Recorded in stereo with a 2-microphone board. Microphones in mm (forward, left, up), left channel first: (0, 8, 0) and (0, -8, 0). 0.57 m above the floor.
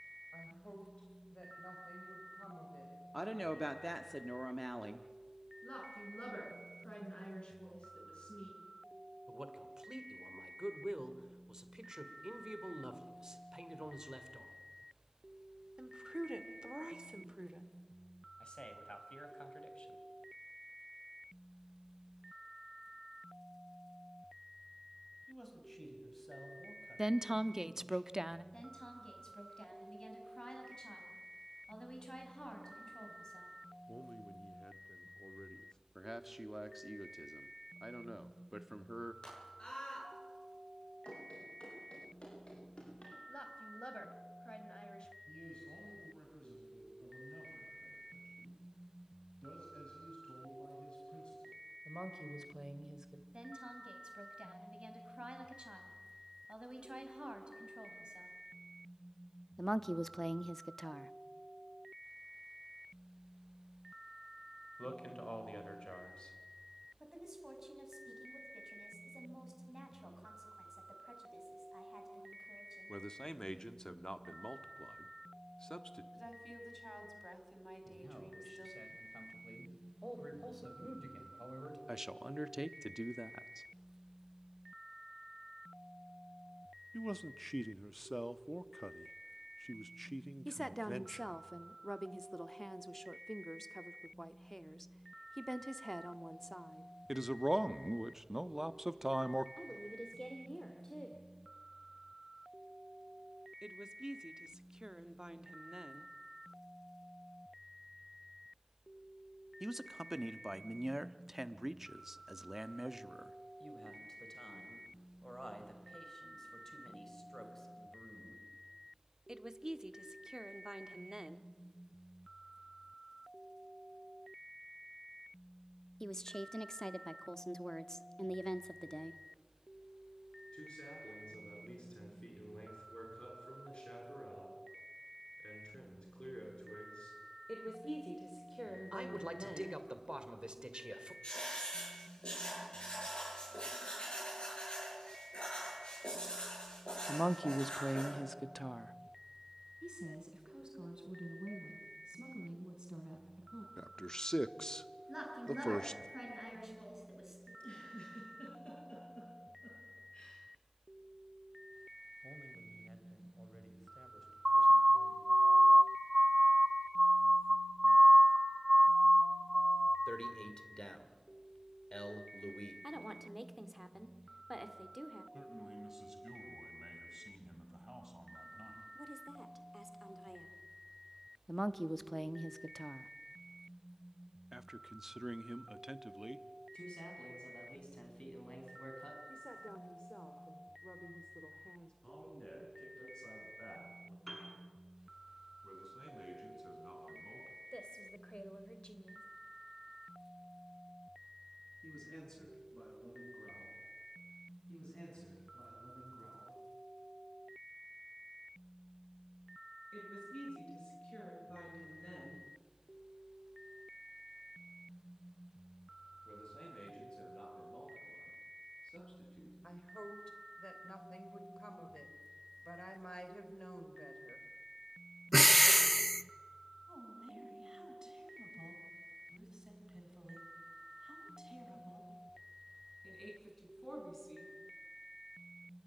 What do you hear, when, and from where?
0.3 s a woman speaking: 60° left (ahead or behind), 3 m
3.1 s a woman speaking: 5° left (ahead or behind), 0.8 m
5.6 s a woman speaking: 80° left, 7.5 m
9.3 s a man speaking: 40° right (ahead or behind), 1.9 m
15.8 s a woman speaking: 60° right (ahead or behind), 1.8 m
18.4 s a man speaking: 75° left (ahead or behind), 3 m
25.3 s a man speaking: 10° left (ahead or behind), 4.5 m
27.0 s a woman speaking: 30° right (ahead or behind), 0.7 m
28.5 s a woman speaking: 45° left (ahead or behind), 4.5 m
33.9 s a man speaking: 45° left (ahead or behind), 1.1 m
36.0 s a man speaking: 10° right (ahead or behind), 0.9 m
39.2 s a scream: 60° left (ahead or behind), 9 m
41.0 s running footsteps: 85° left, 9.5 m; by 43.1 s 80° left, 10.5 m
43.3 s a woman speaking: 65° left (ahead or behind), 3 m
45.3 s a man speaking: 65° left (ahead or behind), 5 m
51.9 s a woman speaking: 35° right (ahead or behind), 2 m
53.3 s a woman speaking: 75° right (ahead or behind), 3.5 m
59.6 s a woman speaking: 15° left (ahead or behind), 0.6 m
64.8 s a man speaking: 65° left (ahead or behind), 3 m
67.0 s a woman speaking: 25° right (ahead or behind), 4.5 m
72.9 s a man speaking: 40° left (ahead or behind), 1.2 m
76.1 s a woman speaking: 5° right (ahead or behind), 3.5 m
77.8 s a man speaking: 5° right (ahead or behind), 3.5 m
81.9 s a man speaking: 20° right (ahead or behind), 0.6 m
86.9 s a man speaking: 5° left (ahead or behind), 0.6 m
90.5 s a woman speaking: 15° left (ahead or behind), 0.9 m
97.1 s a man speaking: 20° right (ahead or behind), 0.6 m
99.6 s a woman speaking: 35° left (ahead or behind), 1.9 m
103.6 s a woman speaking: 45° right (ahead or behind), 1.0 m
109.6 s a man speaking: 20° right (ahead or behind), 0.7 m
113.6 s a woman speaking: 25° left (ahead or behind), 3.5 m
119.3 s a woman speaking: 40° right (ahead or behind), 1.1 m
126.0 s a woman speaking: 35° left (ahead or behind), 0.7 m
130.5 s a man speaking: 75° left (ahead or behind), 8.5 m
137.5 s a woman speaking: 5° right (ahead or behind), 2 m
138.9 s a man speaking: 70° right (ahead or behind), 1.8 m
141.2 s writing: 75° left (ahead or behind), 10 m
147.1 s a woman speaking: 10° left (ahead or behind), 0.6 m
149.8 s a woman speaking: 55° right (ahead or behind), 5 m
153.8 s a man speaking: 40° left (ahead or behind), 0.8 m
155.1 s a woman speaking: 20° right (ahead or behind), 7.5 m
157.5 s a giggle: 80° left, 9 m
162.2 s a man speaking: 15° left (ahead or behind), 3 m
164.4 s a siren: 60° right (ahead or behind), 5 m; by 170.0 s 20° left (ahead or behind), 5.5 m
170.1 s a man speaking: 50° left (ahead or behind), 2.5 m
172.8 s a woman speaking: 5° right (ahead or behind), 1.7 m
175.3 s a man speaking: 25° right (ahead or behind), 4.5 m
178.9 s a woman speaking: 5° right (ahead or behind), 2.0 m
181.5 s a woman speaking: 10° left (ahead or behind), 0.6 m
184.5 s a man speaking: 25° right (ahead or behind), 0.6 m
186.7 s a man speaking: 80° left, 5.5 m
189.3 s a woman speaking: 65° left (ahead or behind), 1.7 m
192.0 s a man speaking: 45° left (ahead or behind), 8 m
194.3 s a piano: 10° left (ahead or behind), 7.5 m
195.6 s a man speaking: 20° right (ahead or behind), 6.5 m
197.7 s a woman speaking: 70° left (ahead or behind), 2.5 m
201.8 s a man speaking: 30° left (ahead or behind), 8.5 m
204.7 s a man speaking: 65° left (ahead or behind), 5 m
209.9 s a woman speaking: 80° left, 10 m
216.2 s a man speaking: 60° left (ahead or behind), 9.5 m
219.6 s a woman speaking: 50° left (ahead or behind), 2.5 m
225.3 s breathing: centre (ahead or behind), 0.6 m
226.9 s a woman speaking: 40° right (ahead or behind), 5.5 m
233.0 s a woman speaking: 10° left (ahead or behind), 5.5 m